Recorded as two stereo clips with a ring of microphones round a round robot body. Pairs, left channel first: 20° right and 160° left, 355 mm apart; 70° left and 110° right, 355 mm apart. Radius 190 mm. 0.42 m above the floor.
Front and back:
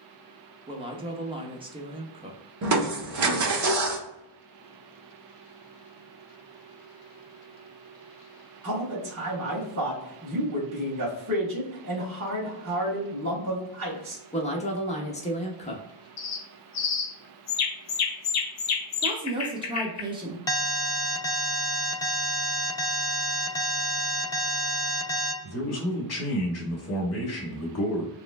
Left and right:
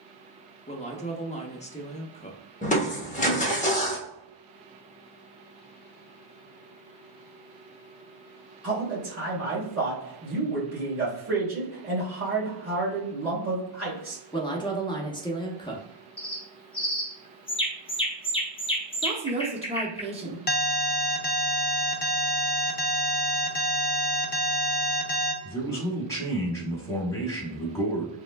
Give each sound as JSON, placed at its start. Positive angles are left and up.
{"t": 0.7, "sound": "a woman speaking", "azimuth_deg": 105, "distance_m": 0.8}
{"t": 2.6, "sound": "crushing", "azimuth_deg": 135, "distance_m": 0.9}
{"t": 8.6, "sound": "a man speaking", "azimuth_deg": -160, "distance_m": 2.0}
{"t": 14.3, "sound": "a woman speaking", "azimuth_deg": 15, "distance_m": 0.9}
{"t": 16.2, "sound": "a bird", "azimuth_deg": -5, "distance_m": 0.7}
{"t": 19.0, "sound": "a woman speaking", "azimuth_deg": -150, "distance_m": 0.8}
{"t": 20.5, "sound": "an alarm", "azimuth_deg": 45, "distance_m": 0.7}
{"t": 25.4, "sound": "a man speaking", "azimuth_deg": -10, "distance_m": 1.3}